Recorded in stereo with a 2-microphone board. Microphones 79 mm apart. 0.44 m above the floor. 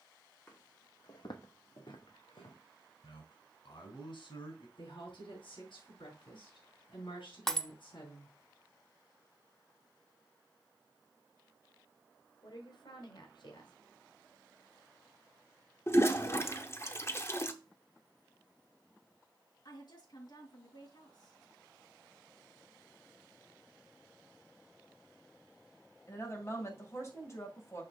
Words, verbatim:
Now, I will assert... They halted at six for breakfast and marched again at seven. What are you frowning at, she asked. I have just come down from the great house. In another moment, the horseman drew up before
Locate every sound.
0.5 s footsteps: 30° left (ahead or behind), 1.3 m; by 2.6 s 80° left, 2.5 m
3.0 s a man speaking: 75° left (ahead or behind), 3 m
4.8 s a woman speaking: 75° left (ahead or behind), 5 m
7.5 s breaking glass: 5° left (ahead or behind), 0.8 m
12.4 s a woman speaking: 65° left (ahead or behind), 1.7 m
15.9 s a toilet flushing: 35° left (ahead or behind), 0.8 m
19.6 s a woman speaking: 55° left (ahead or behind), 4.5 m
26.1 s a woman speaking: 35° left (ahead or behind), 2.5 m